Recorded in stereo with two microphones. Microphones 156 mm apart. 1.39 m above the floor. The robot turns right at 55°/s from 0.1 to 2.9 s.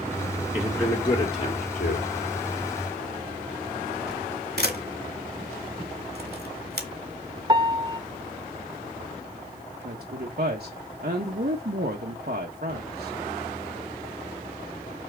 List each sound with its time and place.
0.5 s a man speaking: 15° right, 3 m; by 2.1 s 70° left, 3 m
4.6 s a camera shutter: 80° right, 2 m
7.5 s a piano: 25° right (ahead or behind), 1.3 m
9.8 s a woman speaking: 70° right (ahead or behind), 1.2 m